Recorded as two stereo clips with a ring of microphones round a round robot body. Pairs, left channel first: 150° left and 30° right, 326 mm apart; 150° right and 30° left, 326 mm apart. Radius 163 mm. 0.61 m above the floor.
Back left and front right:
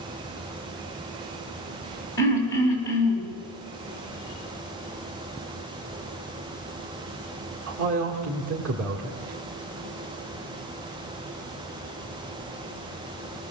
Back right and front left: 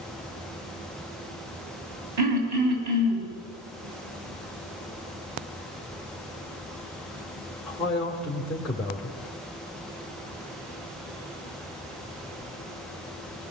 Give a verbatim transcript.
I often think about it.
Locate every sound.
2.2 s throat clearing: 70° left, 4.5 m
7.7 s a man speaking: 65° right, 2 m